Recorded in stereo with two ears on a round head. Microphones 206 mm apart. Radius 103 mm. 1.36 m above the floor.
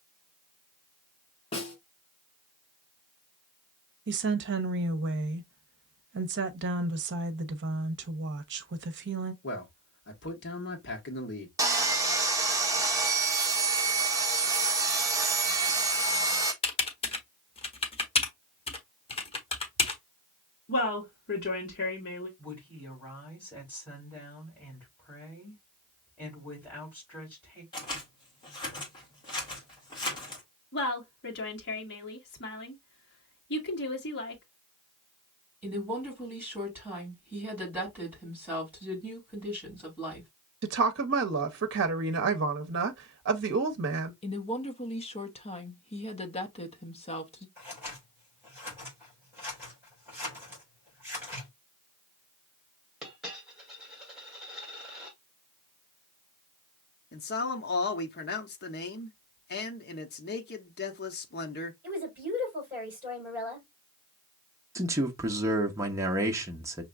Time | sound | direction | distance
1.5 | a snare drum | 25° left (ahead or behind) | 1.4 m
4.1 | a woman speaking | 50° right (ahead or behind) | 0.9 m
9.4 | a man speaking | 50° left (ahead or behind) | 1.5 m
11.6 | sawing | 15° right (ahead or behind) | 1.1 m
16.6 | typing on a keyboard | 25° left (ahead or behind) | 1.0 m
20.7 | a woman speaking | 50° left (ahead or behind) | 1.7 m
22.4 | a woman speaking | 10° left (ahead or behind) | 3.5 m
27.7 | scissors | 20° left (ahead or behind) | 1.8 m
30.7 | a woman speaking | 50° left (ahead or behind) | 1.8 m
35.6 | a woman speaking | 10° right (ahead or behind) | 4.5 m
40.6 | a woman speaking | 55° right (ahead or behind) | 0.8 m
44.2 | a woman speaking | 25° left (ahead or behind) | 0.9 m
47.6 | scissors | 10° right (ahead or behind) | 4 m
53.0 | a dropped coin | 5° right (ahead or behind) | 2.5 m
57.1 | a man speaking | 45° left (ahead or behind) | 0.9 m
61.8 | a woman speaking | 10° right (ahead or behind) | 4 m
64.8 | a man speaking | 15° right (ahead or behind) | 0.8 m